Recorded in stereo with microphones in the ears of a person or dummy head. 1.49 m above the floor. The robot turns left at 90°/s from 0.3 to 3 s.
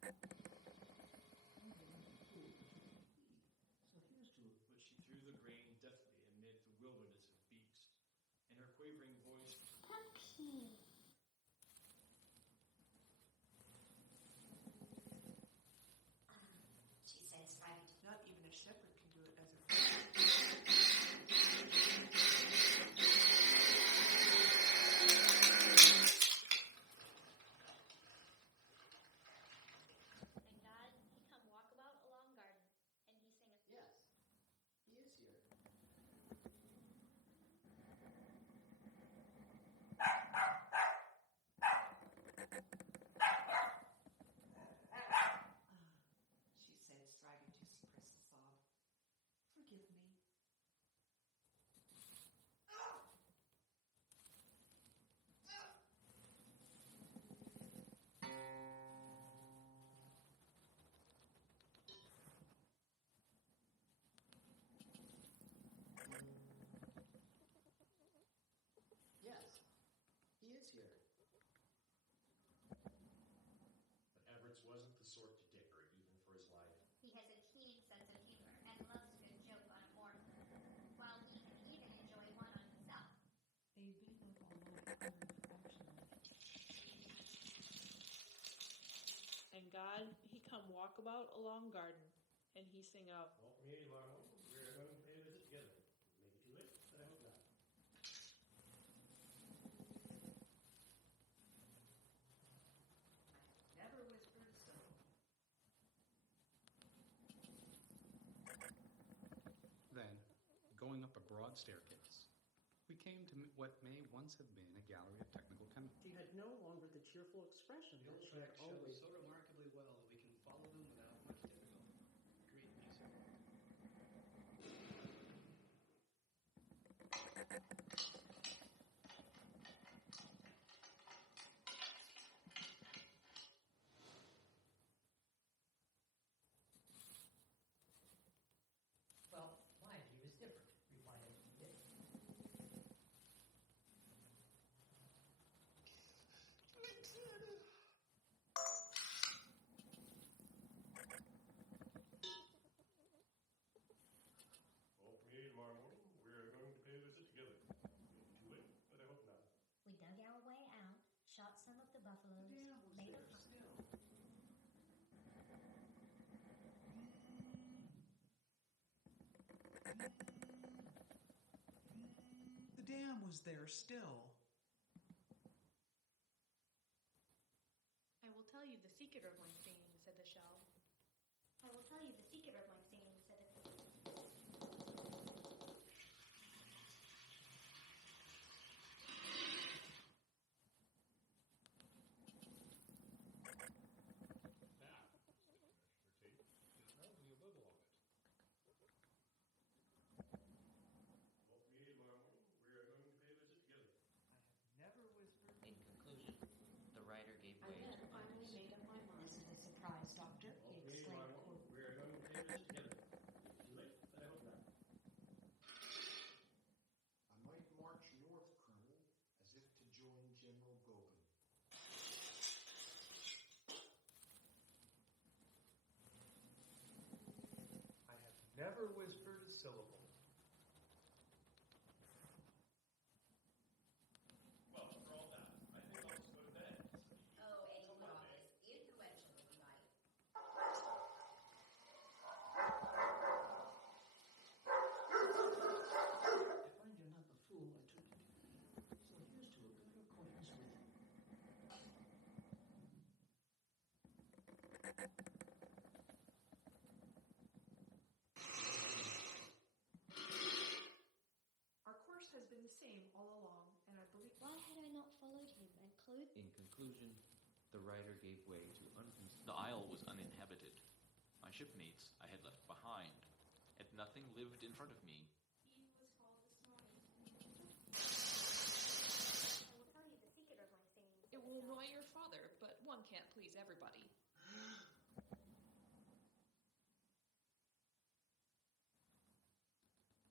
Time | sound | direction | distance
1.4 | a man speaking | 45° left | 1.7 m
4.7 | a man speaking | 75° right (ahead or behind) | 2.5 m
9.7 | a child speaking | 30° left (ahead or behind) | 0.8 m
16.3 | a woman speaking | 85° right | 3.5 m
18.0 | a woman speaking | 75° right (ahead or behind) | 1.6 m
19.7 | a drill | 55° right (ahead or behind) | 1.6 m
25.1 | a crack | 60° right (ahead or behind) | 1.8 m
26.7 | crumpling | 70° right (ahead or behind) | 4 m
30.4 | a woman speaking | 5° left (ahead or behind) | 1.4 m
33.7 | a man speaking | 50° right (ahead or behind) | 2.5 m
40.0 | a dog barking | 15° left (ahead or behind) | 1.4 m
45.7 | a woman speaking | 70° right (ahead or behind) | 1.3 m
52.7 | a shout | 50° right (ahead or behind) | 2 m
58.2 | a guitar | 50° right (ahead or behind) | 1.0 m
61.9 | a cowbell | 25° right (ahead or behind) | 1.6 m
66.1 | a piano | 15° right (ahead or behind) | 2.5 m
69.2 | a man speaking | 80° right | 2.0 m
74.1 | a man speaking | 25° right (ahead or behind) | 2.5 m
77.0 | a woman speaking | 20° right (ahead or behind) | 2.5 m
83.8 | a woman speaking | 40° left (ahead or behind) | 1.0 m
86.2 | frying | 40° right (ahead or behind) | 1.7 m
89.5 | a woman speaking | 35° left (ahead or behind) | 0.5 m
93.4 | a man speaking | 20° left (ahead or behind) | 2.5 m
98.0 | a dropped coin | 35° right (ahead or behind) | 1.7 m
103.3 | a man speaking | 60° right (ahead or behind) | 2.5 m
109.9 | a man speaking | 80° right | 0.7 m
116.0 | a woman speaking | 20° left (ahead or behind) | 0.8 m
118.0 | a man speaking | 55° right (ahead or behind) | 1.8 m
124.6 | an explosion | 30° left (ahead or behind) | 1.2 m
127.1 | keys jangling | 5° left (ahead or behind) | 3 m
133.6 | a whoosh | 25° right (ahead or behind) | 2 m
139.3 | a man speaking | 25° right (ahead or behind) | 2.5 m
145.9 | a sneeze | 25° right (ahead or behind) | 1.0 m
148.6 | a camera shutter | 20° left (ahead or behind) | 0.6 m
152.2 | a cowbell | 5° left (ahead or behind) | 1.3 m
155.0 | a man speaking | 20° right (ahead or behind) | 2.5 m
159.8 | a woman speaking | 35° left (ahead or behind) | 0.8 m
162.4 | a woman speaking | 20° left (ahead or behind) | 3 m
166.8 | a phone buzzing | 40° right (ahead or behind) | 1.1 m
172.8 | a woman speaking | 60° left (ahead or behind) | 0.7 m
178.2 | a woman speaking | 50° right (ahead or behind) | 1.0 m
181.6 | a woman speaking | 70° right (ahead or behind) | 2.5 m
183.6 | tapping | centre (ahead or behind) | 1.5 m
185.9 | a running tap | 35° right (ahead or behind) | 3 m
189.0 | dishes clattering | 30° right (ahead or behind) | 0.7 m
194.8 | a man speaking | 10° right (ahead or behind) | 1.0 m
201.4 | a man speaking | 70° right (ahead or behind) | 2.5 m
204.3 | a man speaking | 45° left (ahead or behind) | 0.9 m
205.6 | a man speaking | centre (ahead or behind) | 1.0 m
207.6 | a woman speaking | 40° right (ahead or behind) | 3 m
209.2 | a woman speaking | 10° right (ahead or behind) | 1.9 m
210.6 | a man speaking | 25° right (ahead or behind) | 1.6 m
215.6 | dishes clattering | 60° right (ahead or behind) | 1.1 m
217.3 | a man speaking | 65° right (ahead or behind) | 3 m
221.7 | dishes clattering | 35° right (ahead or behind) | 4 m
228.1 | a man speaking | 15° right (ahead or behind) | 1.3 m
234.7 | a man speaking | 35° right (ahead or behind) | 4.5 m
237.4 | a woman speaking | 75° right (ahead or behind) | 4 m
240.3 | a dog barking | 60° right (ahead or behind) | 3 m
246.6 | a man speaking | 5° right (ahead or behind) | 3 m
251.7 | a snare drum | 25° left (ahead or behind) | 1.8 m
258.4 | snoring | 45° right (ahead or behind) | 0.9 m
260.1 | dishes clattering | 15° left (ahead or behind) | 0.6 m
261.9 | a woman speaking | 50° right (ahead or behind) | 1.5 m
264.4 | a woman speaking | 35° right (ahead or behind) | 1.0 m
266.4 | a man speaking | 70° right (ahead or behind) | 0.5 m
269.4 | a man speaking | centre (ahead or behind) | 0.7 m
275.6 | a woman speaking | 35° right (ahead or behind) | 4 m
277.9 | a hiss | 70° right (ahead or behind) | 3 m
279.7 | a woman speaking | 15° left (ahead or behind) | 1.2 m
281.3 | a woman speaking | 60° right (ahead or behind) | 0.7 m
284.4 | a gasp | 20° right (ahead or behind) | 4 m